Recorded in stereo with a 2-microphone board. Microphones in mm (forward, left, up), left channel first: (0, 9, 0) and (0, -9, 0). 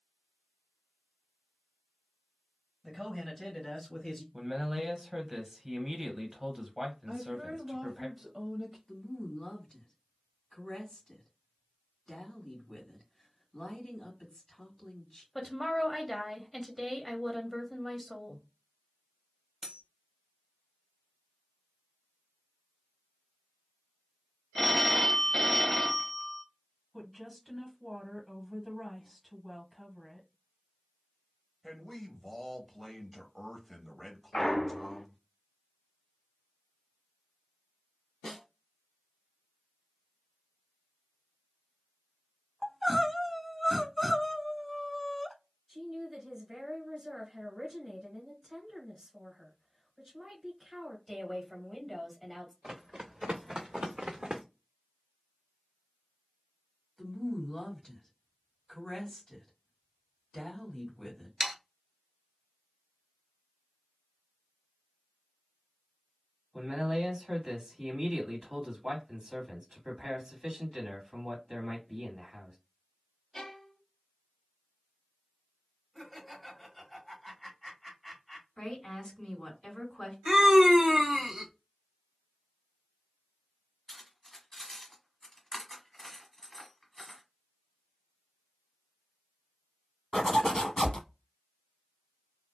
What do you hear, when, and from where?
2.8 s a man speaking: 5° right (ahead or behind), 1.5 m; by 4.2 s 30° left (ahead or behind), 1.7 m
4.3 s a man speaking: 15° right (ahead or behind), 1.3 m
7.1 s a woman speaking: 20° right (ahead or behind), 0.9 m
8.9 s a woman speaking: 50° left (ahead or behind), 1.9 m
15.3 s a woman speaking: 10° left (ahead or behind), 0.9 m
19.6 s cutlery clinking: 35° right (ahead or behind), 1.0 m
24.6 s a phone ringing: centre (ahead or behind), 0.5 m
26.9 s a woman speaking: 5° left (ahead or behind), 1.4 m
31.6 s a man speaking: 20° left (ahead or behind), 0.9 m
34.3 s a clunk: 35° left (ahead or behind), 0.8 m
38.2 s a snare drum: 30° left (ahead or behind), 0.9 m
42.6 s crying: 5° left (ahead or behind), 0.6 m
45.7 s a woman speaking: 15° right (ahead or behind), 1.3 m
51.1 s a woman speaking: 5° right (ahead or behind), 1.6 m
52.6 s running footsteps: 65° right (ahead or behind), 1.6 m; by 54.4 s 75° right (ahead or behind), 1.2 m
57.0 s a woman speaking: 30° left (ahead or behind), 1.9 m
61.4 s sawing: 20° right (ahead or behind), 0.8 m
66.5 s a man speaking: 45° right (ahead or behind), 1.8 m
73.3 s a violin: 40° left (ahead or behind), 0.8 m
76.0 s laughter: 20° left (ahead or behind), 1.4 m
78.6 s a woman speaking: 60° left (ahead or behind), 2 m
80.2 s a scream: 30° right (ahead or behind), 1.7 m
83.9 s cutlery clinking: 30° left (ahead or behind), 1.2 m
90.1 s a zipper: 65° left (ahead or behind), 0.8 m